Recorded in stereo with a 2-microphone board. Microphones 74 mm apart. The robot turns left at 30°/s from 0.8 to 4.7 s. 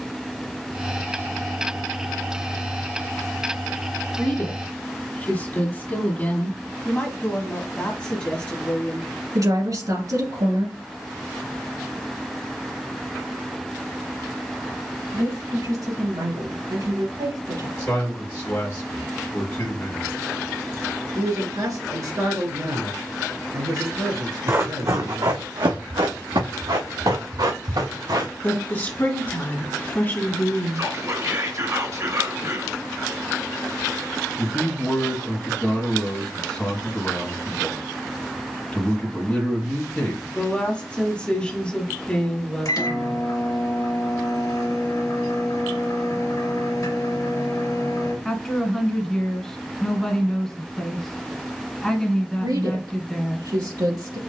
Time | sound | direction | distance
4.2 | a woman speaking | 25° left (ahead or behind) | 1.7 m
6.8 | a woman speaking | 20° left (ahead or behind) | 1.0 m
9.3 | a woman speaking | 60° right (ahead or behind) | 2.5 m
15.1 | a woman speaking | 60° right (ahead or behind) | 3 m
17.8 | a man speaking | 30° left (ahead or behind) | 1.5 m
21.1 | a man speaking | 60° right (ahead or behind) | 2.5 m
24.5 | running footsteps | 35° right (ahead or behind) | 0.9 m
28.4 | a woman speaking | 25° left (ahead or behind) | 1.8 m
30.8 | whispering | 50° right (ahead or behind) | 2 m
34.4 | a man speaking | 20° left (ahead or behind) | 1.0 m
40.4 | a woman speaking | 15° left (ahead or behind) | 1.3 m
42.6 | a microwave | 60° left (ahead or behind) | 1.7 m
48.2 | a woman speaking | 5° left (ahead or behind) | 1.3 m
52.4 | a woman speaking | 65° right (ahead or behind) | 3 m